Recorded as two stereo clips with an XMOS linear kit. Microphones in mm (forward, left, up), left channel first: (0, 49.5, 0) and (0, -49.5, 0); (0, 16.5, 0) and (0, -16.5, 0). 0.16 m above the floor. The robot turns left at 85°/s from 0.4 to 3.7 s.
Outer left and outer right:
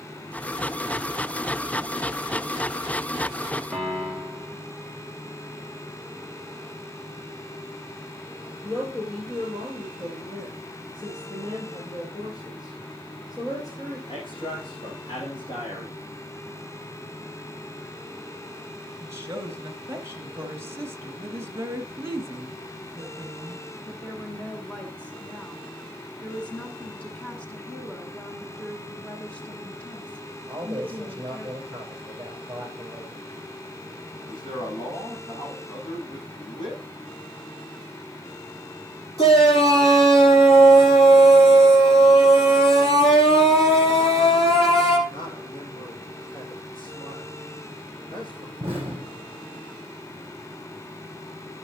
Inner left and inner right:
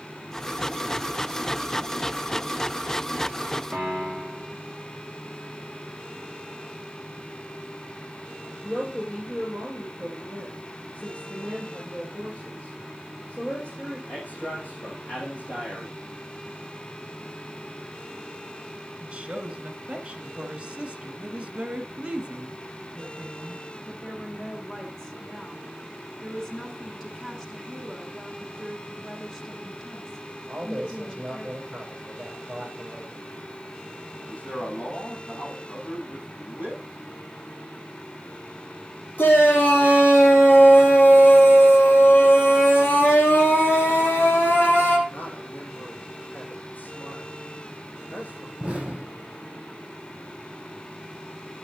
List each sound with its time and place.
3.7 s a piano: 5° left (ahead or behind), 4 m
8.6 s a woman speaking: 35° left (ahead or behind), 6 m
14.1 s a man speaking: 55° left (ahead or behind), 8.5 m
19.0 s a woman speaking: 25° right (ahead or behind), 2 m
23.9 s a woman speaking: 10° left (ahead or behind), 1.5 m
30.5 s a man speaking: 15° right (ahead or behind), 6.5 m
34.3 s a man speaking: 45° left (ahead or behind), 8.5 m
39.2 s a shout: 65° left (ahead or behind), 4.5 m
45.1 s a man speaking: 55° left (ahead or behind), 6.5 m
48.6 s an explosion: 25° right (ahead or behind), 6.5 m